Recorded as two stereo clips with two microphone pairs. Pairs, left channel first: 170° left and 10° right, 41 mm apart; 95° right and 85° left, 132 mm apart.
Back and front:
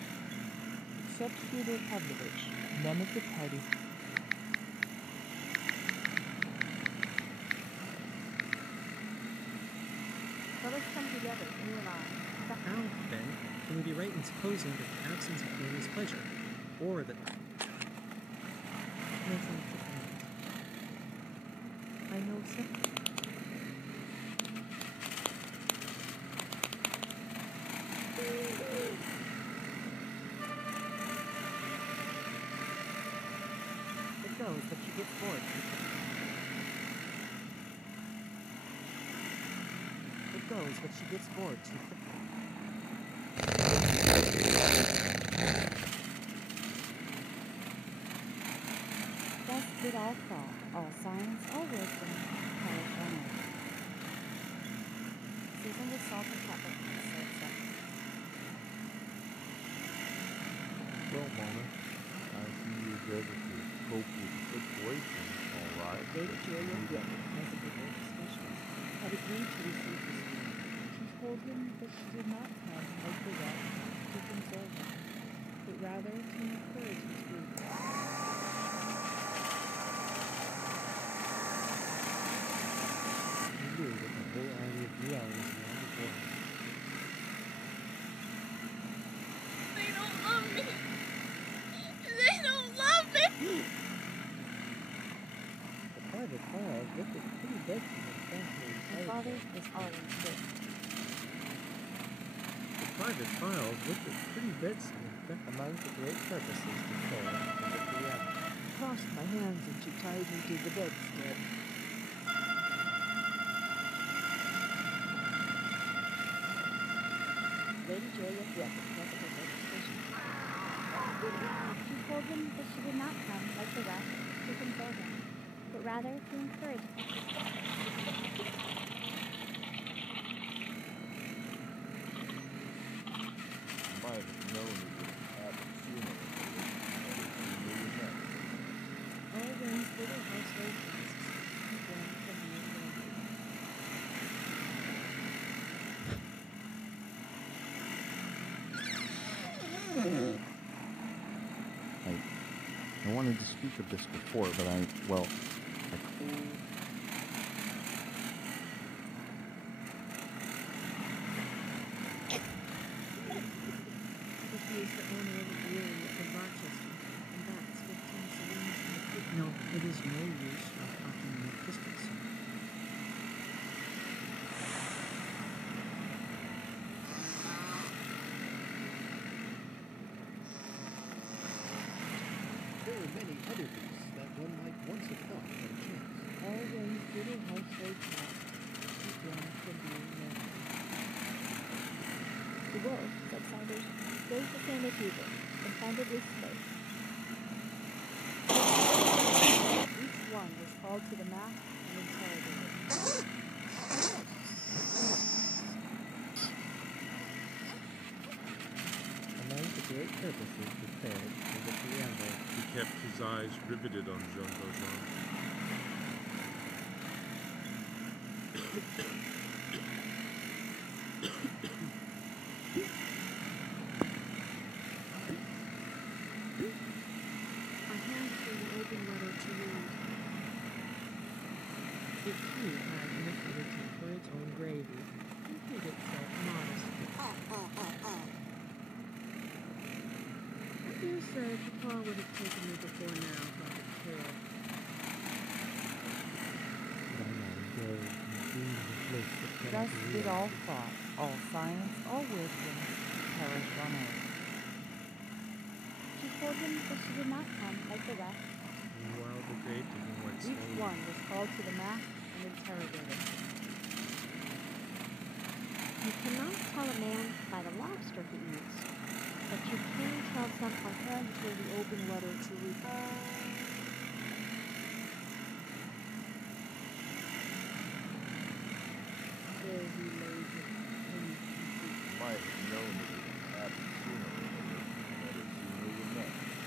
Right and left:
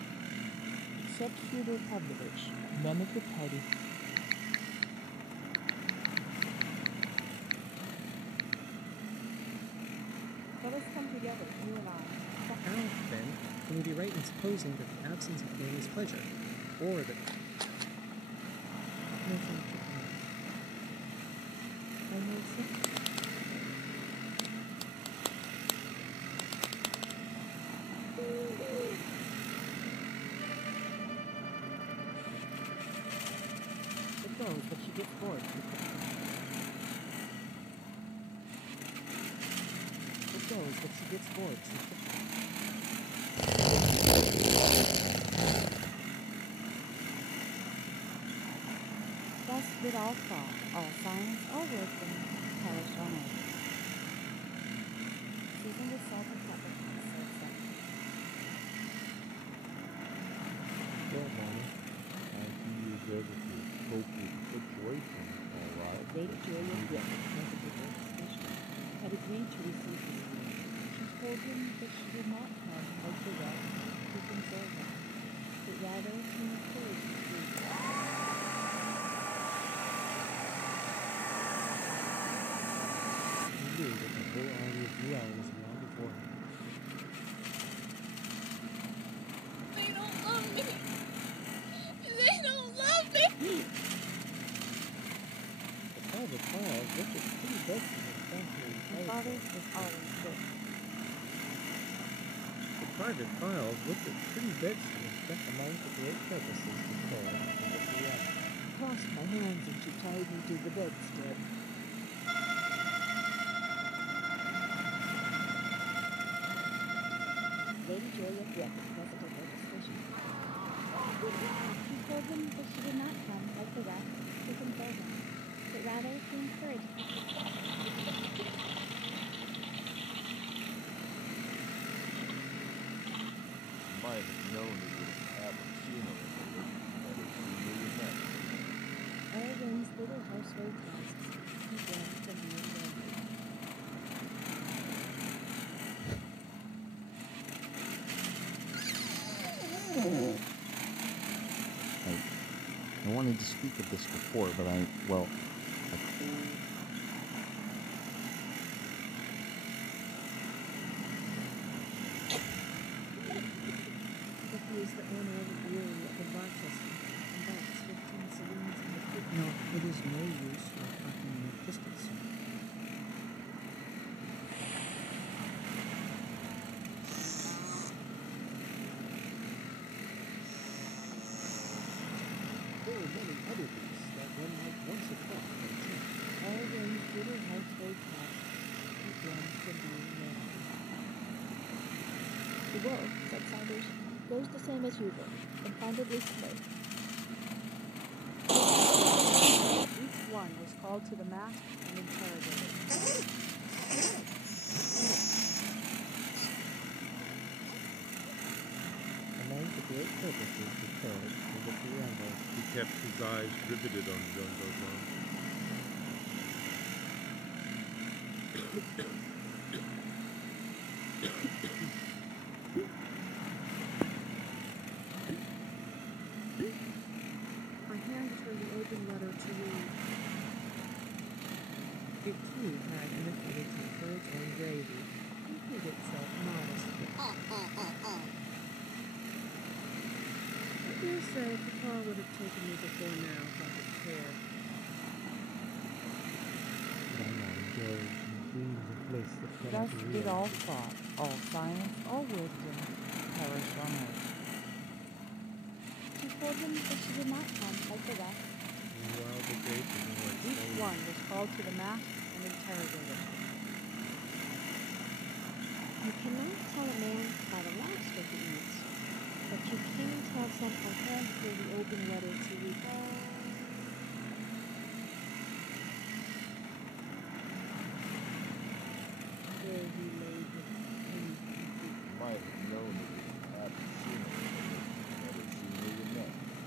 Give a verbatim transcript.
except Fyodor Pavlovich, none of the party. Let us come together, you and I. How, then, can we be right in supposing that the absence of pain is pleasure, or that... Listen to me. I know something. It goes, but she gets bored. It goes, but she gets bored too quickly. Thus did all thought, all science, all wisdom perish on earth. Season with salt and pepper, so et cetera. Well, Mama, I see you are able to cope with the situation, all right. Lady Julia Griffith, president of the station, had agreed to receive this man. She told him that she did not come like the rest to console him, but rather to encourage his grief. He knew that the whole army of Real was now before him. They don't love me! They don't love me! The private child looked at pretty desperate and fascinating. My father was always sick. The private files looked at pretty Betsy and spent among the great purposes to fall into the reality. Crossed my hands and she tied me to the bedstead. Lady Julia Griffith, president of the station. She told him that she did not come like the rest to console him, but rather to encourage him. Might have known it would have happened sooner or later, but it knew that. All winds little household tasks began to be abandoned. I, I wanted to speak of this before, but I, well, I couldn't. He is the owner of a brewery up in Rochester, and that's fifteen saloons in the creek. No, it is no use for talking in pistols. There are many other things that one might once have thought had changed. All those little household tasks began from being mentioned. The world, said Salvation, goes the same as usual, confoundedly slow. Each one was called to the mast and interrogated. Among the great purposes prepared for the preamble, he kept his eyes riveted on Jean Valjean. It too had initiated to for its own gravy, and hid itself modestly. Oh, oh, oh, oh. I dare say Papa would have taken me before now if I could care. Thus did all thought, all science, all wisdom perish on earth. She told him that she did not come like the rest. While the great Each one was called to the mast and interrogated. You cannot tell a man by the lobster he eats, but you can tell some a handful the open letter to read. There he laid it. Might have known it would happen sooner or later, but as soon as it met.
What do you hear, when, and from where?
1.0 s a woman speaking: 130° right; by 3.6 s 115° right
3.7 s typing on a keyboard: 95° left
10.6 s a woman speaking: 120° left
12.7 s a man speaking: 50° left
17.2 s a camera shutter: 25° left
19.2 s a woman speaking: 60° left
22.7 s tapping: 140° right
28.2 s a bird: straight ahead
30.4 s a violin: 120° right
34.2 s a man speaking: 50° right
40.3 s a man speaking: 110° right
43.4 s a zipper: 75° right
49.5 s a woman speaking: 160° left
55.6 s a woman speaking: 90° right
61.1 s a man speaking: 85° left
66.1 s a woman speaking: 85° left
70.9 s a woman speaking: 45° left
77.6 s a hair dryer: 20° right
83.6 s a man speaking: 75° right
89.8 s crying: 65° left
93.4 s a gasp: 60° left
96.0 s a man speaking: 70° right
98.9 s a woman speaking: 25° right
102.8 s a man speaking: 150° left
105.5 s a man speaking: 80° left
107.2 s a violin: 90° right
108.6 s a woman speaking: 125° right
112.2 s a violin: 10° right
117.8 s a woman speaking: 125° right
120.1 s a scream: 40° left
121.8 s a woman speaking: 105° left
127.0 s typing on a keyboard: 115° left
133.9 s a man speaking: 165° left
139.3 s a woman speaking: 90° left
146.0 s a whoosh: 130° right
148.7 s a cupboard door: 140° right
152.1 s a man speaking: 145° right
156.2 s a piano: 45° left
162.3 s laughter: 115° left
164.5 s a woman speaking: 125° left
169.3 s a man speaking: 135° right
174.4 s breathing: 105° right
177.0 s a squeak: 50° left
182.8 s a man speaking: 35° left
186.4 s a woman speaking: 35° left
192.7 s a woman speaking: 25° left
198.5 s a baby crying: 115° left
200.0 s a woman speaking: 165° left
202.9 s a zipper: 80° right
204.3 s a baby crying: 135° right
209.4 s a man speaking: 120° left
212.6 s a man speaking: 120° right
218.5 s a cough: 50° right
222.8 s a pop: 20° right
227.9 s a woman speaking: 100° left
232.2 s a woman speaking: 25° left
237.2 s laughter: 20° left
240.9 s a woman speaking: 170° left
247.1 s a man speaking: 170° left
249.7 s a woman speaking: 40° right
256.2 s a woman speaking: 145° right
258.9 s a man speaking: 130° right
260.4 s a woman speaking: 5° left
266.0 s a woman speaking: 110° left
270.8 s a woman speaking: 85° left
272.8 s a guitar: 70° left
279.6 s a woman speaking: 95° left
282.1 s a man speaking: 65° right